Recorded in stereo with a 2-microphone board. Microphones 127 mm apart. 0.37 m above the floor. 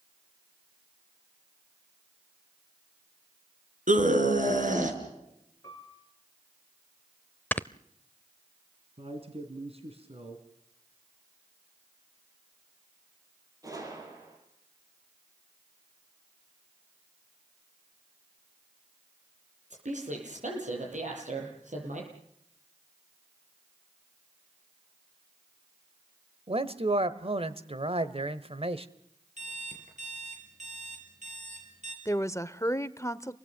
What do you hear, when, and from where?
3.9 s a scream: 70° right (ahead or behind), 4 m
5.6 s a piano: 25° left (ahead or behind), 7 m
7.5 s snoring: 15° left (ahead or behind), 0.7 m
9.0 s a man speaking: 45° right (ahead or behind), 3 m
13.6 s a gunshot: 25° right (ahead or behind), 8.5 m
19.7 s a woman speaking: 65° right (ahead or behind), 9.5 m
26.5 s a man speaking: 45° right (ahead or behind), 1.3 m
29.4 s an alarm clock: 65° right (ahead or behind), 6 m
32.0 s a woman speaking: 20° left (ahead or behind), 0.9 m